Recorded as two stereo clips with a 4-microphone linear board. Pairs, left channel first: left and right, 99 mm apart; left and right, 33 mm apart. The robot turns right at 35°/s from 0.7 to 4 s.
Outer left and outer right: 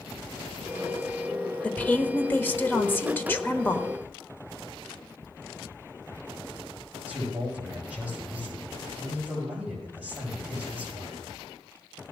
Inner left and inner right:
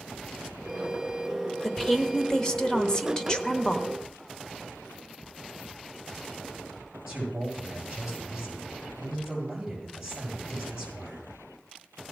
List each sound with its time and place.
1.6 s a woman speaking: 15° left (ahead or behind), 0.8 m; by 3.9 s 20° left (ahead or behind), 0.8 m
7.1 s a man speaking: 15° right (ahead or behind), 8.5 m